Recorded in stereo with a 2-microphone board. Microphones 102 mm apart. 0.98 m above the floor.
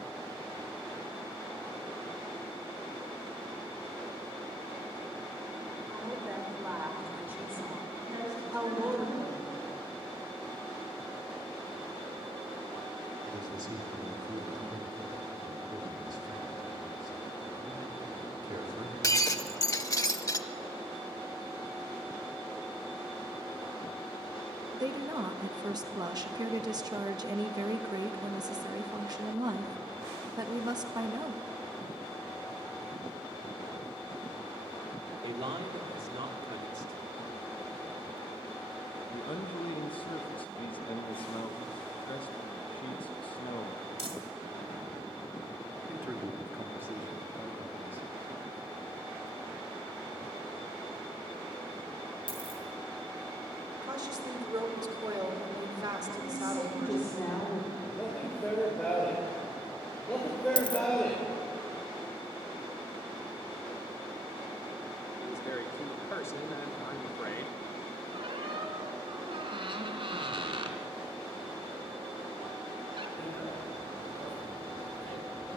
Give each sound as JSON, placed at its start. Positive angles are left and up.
{"t": 5.9, "sound": "a woman speaking", "side_deg": -20, "distance_m": 3.5}
{"t": 8.1, "sound": "a woman speaking", "side_deg": -45, "distance_m": 8.0}
{"t": 13.3, "sound": "a man speaking", "side_deg": -45, "distance_m": 4.0}
{"t": 19.0, "sound": "breaking glass", "side_deg": 35, "distance_m": 0.9}
{"t": 24.7, "sound": "a woman speaking", "side_deg": -40, "distance_m": 1.2}
{"t": 35.2, "sound": "a man speaking", "side_deg": -65, "distance_m": 2.0}
{"t": 39.1, "sound": "a man speaking", "side_deg": 55, "distance_m": 0.9}
{"t": 44.0, "sound": "crumpling", "side_deg": -70, "distance_m": 2.5}
{"t": 45.9, "sound": "a man speaking", "side_deg": -20, "distance_m": 1.8}
{"t": 52.3, "sound": "a dropped coin", "side_deg": -55, "distance_m": 5.5}
{"t": 53.8, "sound": "a woman speaking", "side_deg": -45, "distance_m": 3.0}
{"t": 56.2, "sound": "a woman speaking", "side_deg": 25, "distance_m": 3.0}
{"t": 57.8, "sound": "a man speaking", "side_deg": 10, "distance_m": 3.5}
{"t": 60.6, "sound": "a dropped coin", "side_deg": 50, "distance_m": 0.8}
{"t": 65.2, "sound": "a man speaking", "side_deg": 25, "distance_m": 1.2}
{"t": 68.1, "sound": "a squeak", "side_deg": -60, "distance_m": 3.0}
{"t": 73.2, "sound": "a bicycle bell", "side_deg": 25, "distance_m": 8.0}